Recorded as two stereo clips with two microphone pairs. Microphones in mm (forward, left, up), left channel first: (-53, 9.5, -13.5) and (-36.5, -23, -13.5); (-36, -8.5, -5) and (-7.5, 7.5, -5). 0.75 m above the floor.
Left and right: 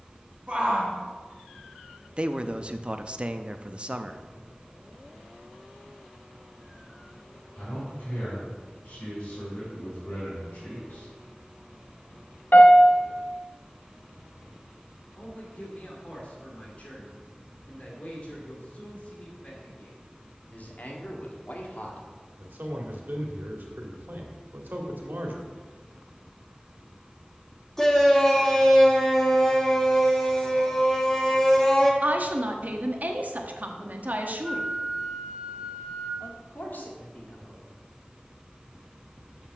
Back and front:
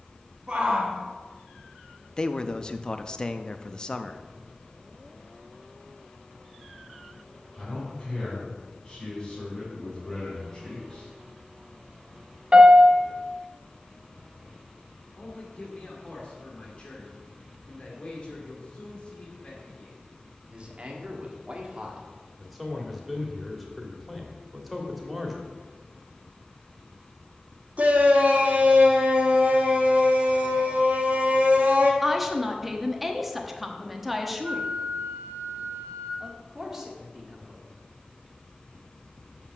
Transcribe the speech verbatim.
They were those who thought of staying there for the summer. I don't care. She is served with red in her cheeks. Only give me a horse for my journey, and I wager you'll soon see me back again. His anger was white hot. That someone has been here is pretty plain. Let's hope it's Marjorie. I shall not pay them any such compliment, I assure you. Of course it would be no.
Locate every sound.
0.5 s a shout: 25° right, 1.4 m
2.2 s a man speaking: 105° right, 0.5 m
7.5 s a man speaking: 140° left, 3.5 m
12.5 s a piano: 95° left, 0.9 m
15.2 s a man speaking: 160° left, 2.5 m
20.5 s a man speaking: 85° left, 1.5 m
22.4 s a man speaking: 60° right, 1.7 m
27.8 s a shout: 40° left, 1.6 m
32.0 s a woman speaking: 55° right, 1.0 m
34.4 s a flute: 20° left, 1.4 m
36.2 s a man speaking: 110° left, 2 m